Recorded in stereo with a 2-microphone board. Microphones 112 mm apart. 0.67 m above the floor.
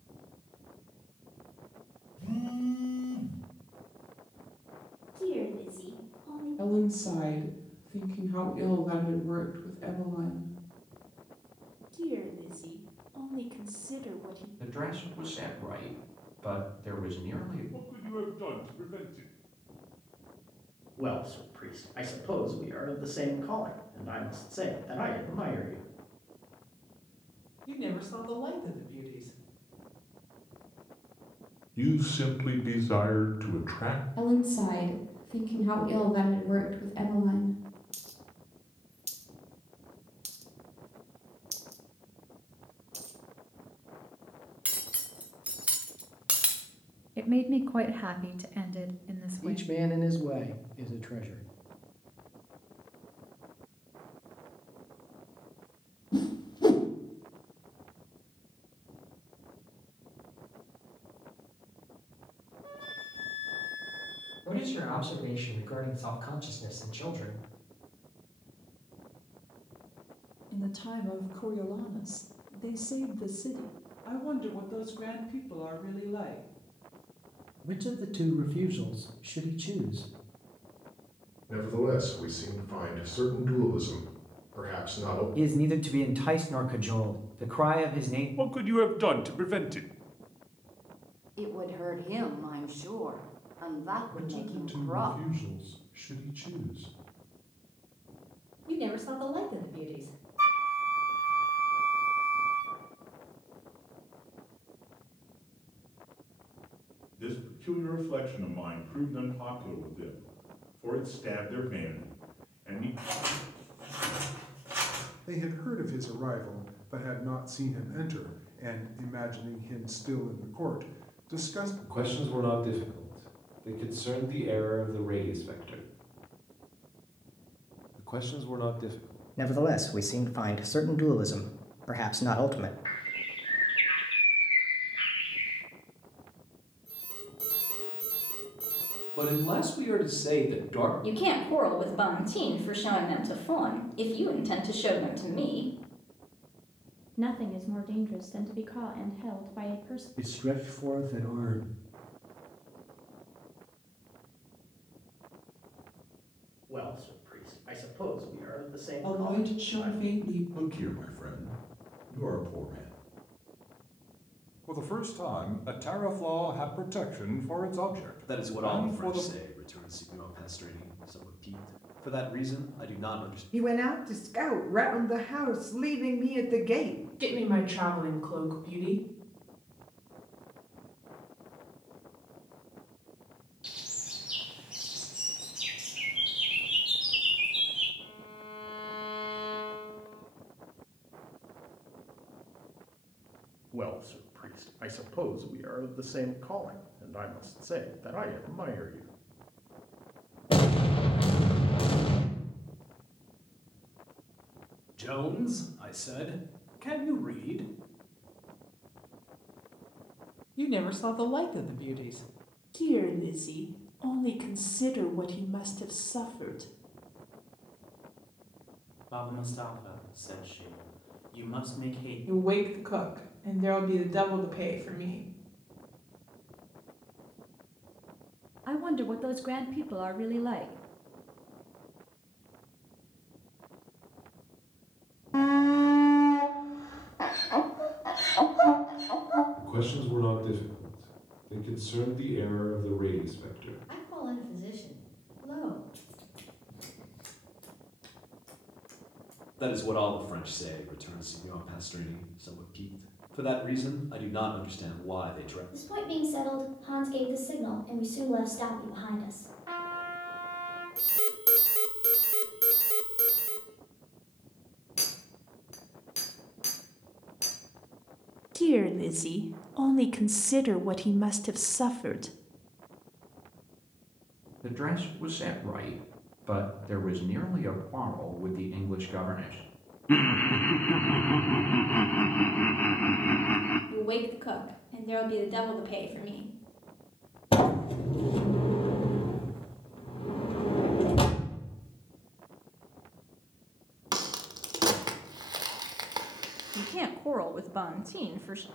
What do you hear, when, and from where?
2.2 s a phone buzzing: 20° left (ahead or behind), 3 m
5.2 s a woman speaking: 10° left (ahead or behind), 2.5 m
6.6 s a woman speaking: 30° left (ahead or behind), 3 m
11.9 s a woman speaking: 40° right (ahead or behind), 1.2 m
14.6 s a man speaking: 5° right (ahead or behind), 3.5 m
17.7 s a man speaking: 30° left (ahead or behind), 1.1 m
21.0 s a man speaking: 5° left (ahead or behind), 2 m
27.7 s a woman speaking: 50° left (ahead or behind), 3 m
31.8 s a man speaking: 25° left (ahead or behind), 1.2 m
34.2 s a woman speaking: 45° left (ahead or behind), 1.7 m
37.9 s a dropped coin: 80° right, 0.8 m
44.6 s cutlery clinking: 15° right (ahead or behind), 0.8 m
47.2 s a woman speaking: 15° right (ahead or behind), 0.6 m
49.4 s a man speaking: 10° left (ahead or behind), 0.8 m
56.1 s a whoosh: 40° left (ahead or behind), 0.5 m
62.6 s a flute: 45° right (ahead or behind), 1.9 m
64.5 s a man speaking: 55° left (ahead or behind), 2.5 m
70.5 s a woman speaking: 35° left (ahead or behind), 1.1 m
74.0 s a woman speaking: 40° left (ahead or behind), 1.1 m
77.6 s a man speaking: 50° right (ahead or behind), 1.1 m
81.5 s a man speaking: 15° left (ahead or behind), 2.5 m
85.3 s a man speaking: 10° right (ahead or behind), 1.1 m
88.4 s a man speaking: centre (ahead or behind), 0.7 m
91.4 s a woman speaking: 25° right (ahead or behind), 1.2 m
94.1 s a man speaking: 15° right (ahead or behind), 1.7 m
98.7 s a woman speaking: 55° right (ahead or behind), 1.8 m
100.4 s a flute: 25° right (ahead or behind), 1.4 m
107.2 s a man speaking: 10° left (ahead or behind), 3.5 m
113.0 s scissors: 20° right (ahead or behind), 2.5 m
115.3 s a man speaking: 30° right (ahead or behind), 1.1 m
121.8 s a man speaking: 20° right (ahead or behind), 2.5 m
128.0 s a man speaking: 35° left (ahead or behind), 0.7 m
129.4 s a man speaking: 30° left (ahead or behind), 0.6 m
132.8 s a bird: 50° left (ahead or behind), 0.8 m
136.9 s an alarm: 50° left (ahead or behind), 3 m
139.2 s a man speaking: 50° left (ahead or behind), 1.9 m
141.0 s a woman speaking: 60° left (ahead or behind), 1.9 m
147.2 s a woman speaking: 5° right (ahead or behind), 0.8 m
150.2 s a man speaking: 25° right (ahead or behind), 1.0 m
156.7 s a man speaking: 15° right (ahead or behind), 2.5 m
159.0 s a woman speaking: 75° left (ahead or behind), 3 m
160.5 s a man speaking: 10° left (ahead or behind), 3 m
164.7 s a man speaking: 20° left (ahead or behind), 1.1 m
168.3 s a man speaking: 35° left (ahead or behind), 1.0 m
173.5 s a woman speaking: 5° right (ahead or behind), 1.0 m
177.2 s a woman speaking: 15° right (ahead or behind), 2.5 m
183.6 s a bird: 10° right (ahead or behind), 1.2 m
188.0 s a violin: 50° left (ahead or behind), 1.1 m
193.7 s a man speaking: 20° right (ahead or behind), 0.9 m
200.5 s an explosion: 55° left (ahead or behind), 0.8 m
205.0 s a man speaking: centre (ahead or behind), 1.6 m
210.6 s a woman speaking: 50° left (ahead or behind), 0.8 m
212.7 s a woman speaking: 45° left (ahead or behind), 1.0 m
219.1 s a man speaking: 50° left (ahead or behind), 1.4 m
222.3 s a woman speaking: 30° right (ahead or behind), 2 m
228.7 s a woman speaking: 15° right (ahead or behind), 0.6 m
235.3 s a shout: 30° left (ahead or behind), 0.6 m
239.6 s a man speaking: 70° left (ahead or behind), 3 m
243.9 s a woman speaking: 55° left (ahead or behind), 2.5 m
245.9 s footsteps: 70° left (ahead or behind), 1.7 m; by 249.4 s 25° left (ahead or behind), 3 m
249.6 s a man speaking: 55° left (ahead or behind), 1.5 m
255.7 s a woman speaking: 55° left (ahead or behind), 3.5 m
259.7 s a trumpet: 35° right (ahead or behind), 1.4 m
261.0 s an alarm: centre (ahead or behind), 0.9 m
265.0 s a clink: 85° left, 1.2 m
268.6 s a woman speaking: centre (ahead or behind), 0.5 m
274.6 s a man speaking: 20° right (ahead or behind), 1.1 m
280.1 s laughter: 20° left (ahead or behind), 0.5 m
283.9 s a woman speaking: 55° left (ahead or behind), 1.4 m
287.5 s a sliding door: 55° left (ahead or behind), 0.9 m
294.1 s a crack: 40° right (ahead or behind), 0.6 m
296.8 s a woman speaking: 20° right (ahead or behind), 0.6 m